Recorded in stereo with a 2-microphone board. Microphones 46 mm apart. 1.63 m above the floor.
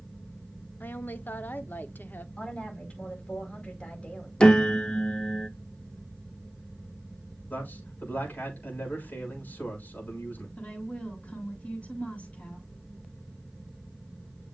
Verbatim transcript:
I only thought I'd like to have... On an average, more than four hundred died daily. Thus, the Black Hat, a never-failing source of amusement. But I will come with you to Moscow.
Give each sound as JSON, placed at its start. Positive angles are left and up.
{"t": 0.8, "sound": "a woman speaking", "side_deg": 45, "distance_m": 0.9}
{"t": 2.4, "sound": "a woman speaking", "side_deg": 25, "distance_m": 4.5}
{"t": 4.4, "sound": "a piano", "side_deg": 25, "distance_m": 1.3}
{"t": 7.5, "sound": "a man speaking", "side_deg": 45, "distance_m": 6.5}
{"t": 10.6, "sound": "a woman speaking", "side_deg": 30, "distance_m": 8.0}